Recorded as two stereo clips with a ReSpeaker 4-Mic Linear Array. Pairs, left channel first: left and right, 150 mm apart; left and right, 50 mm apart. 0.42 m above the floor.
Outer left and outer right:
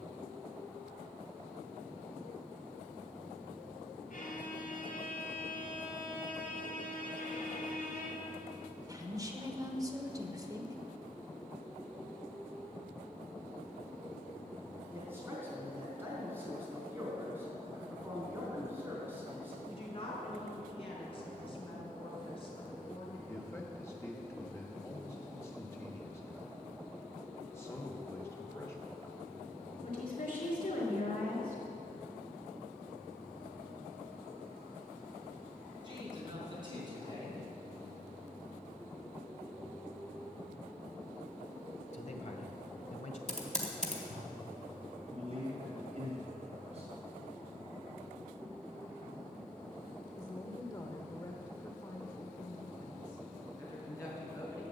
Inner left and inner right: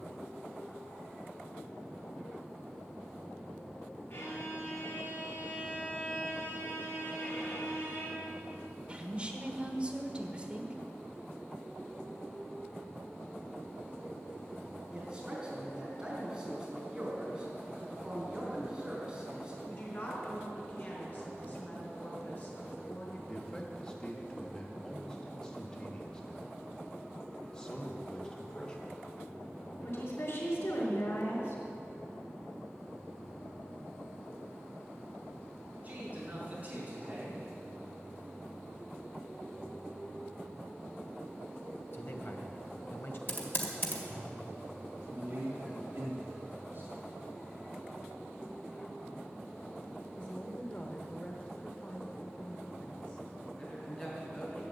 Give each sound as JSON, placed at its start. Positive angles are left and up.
{"t": 4.1, "sound": "a violin", "side_deg": 60, "distance_m": 3.5}
{"t": 8.9, "sound": "a woman speaking", "side_deg": -25, "distance_m": 1.5}
{"t": 14.9, "sound": "a man speaking", "side_deg": -15, "distance_m": 4.5}
{"t": 19.6, "sound": "a woman speaking", "side_deg": 35, "distance_m": 4.0}
{"t": 23.3, "sound": "a man speaking", "side_deg": 20, "distance_m": 1.1}
{"t": 29.8, "sound": "a woman speaking", "side_deg": 70, "distance_m": 3.5}
{"t": 35.8, "sound": "a man speaking", "side_deg": -30, "distance_m": 5.0}
{"t": 41.9, "sound": "a man speaking", "side_deg": 50, "distance_m": 1.9}
{"t": 43.3, "sound": "typing on a keyboard", "side_deg": 50, "distance_m": 1.8}
{"t": 45.1, "sound": "a man speaking", "side_deg": -55, "distance_m": 1.9}
{"t": 50.2, "sound": "a woman speaking", "side_deg": 25, "distance_m": 0.9}
{"t": 53.6, "sound": "a woman speaking", "side_deg": 20, "distance_m": 5.0}